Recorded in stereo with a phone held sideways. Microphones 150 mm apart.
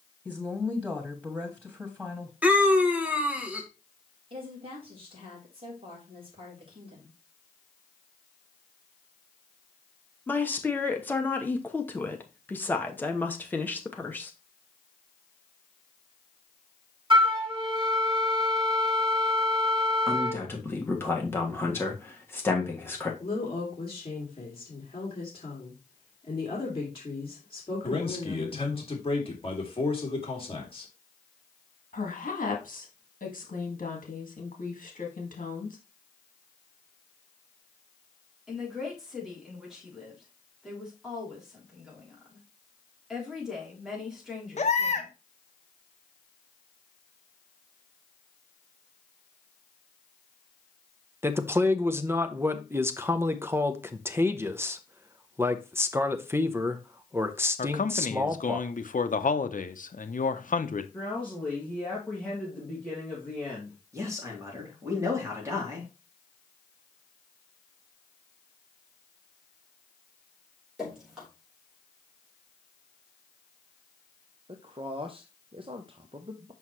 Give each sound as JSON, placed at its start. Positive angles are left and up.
{"t": 0.2, "sound": "a woman speaking", "side_deg": -10, "distance_m": 1.2}
{"t": 2.4, "sound": "a scream", "side_deg": -10, "distance_m": 1.4}
{"t": 4.3, "sound": "a woman speaking", "side_deg": -40, "distance_m": 3.5}
{"t": 10.3, "sound": "a woman speaking", "side_deg": 10, "distance_m": 1.0}
{"t": 17.1, "sound": "a flute", "side_deg": -35, "distance_m": 1.4}
{"t": 20.1, "sound": "a man speaking", "side_deg": 15, "distance_m": 1.5}
{"t": 23.2, "sound": "a woman speaking", "side_deg": 35, "distance_m": 2.0}
{"t": 27.8, "sound": "a man speaking", "side_deg": 40, "distance_m": 2.0}
{"t": 31.9, "sound": "a woman speaking", "side_deg": 65, "distance_m": 1.8}
{"t": 38.5, "sound": "a woman speaking", "side_deg": -5, "distance_m": 3.0}
{"t": 44.6, "sound": "a baby crying", "side_deg": 50, "distance_m": 0.9}
{"t": 51.2, "sound": "a man speaking", "side_deg": -15, "distance_m": 0.7}
{"t": 57.6, "sound": "a man speaking", "side_deg": 60, "distance_m": 0.6}
{"t": 60.9, "sound": "a woman speaking", "side_deg": 10, "distance_m": 1.9}
{"t": 63.9, "sound": "a man speaking", "side_deg": -20, "distance_m": 3.0}
{"t": 70.8, "sound": "dripping", "side_deg": -5, "distance_m": 4.0}
{"t": 74.5, "sound": "a man speaking", "side_deg": -35, "distance_m": 0.6}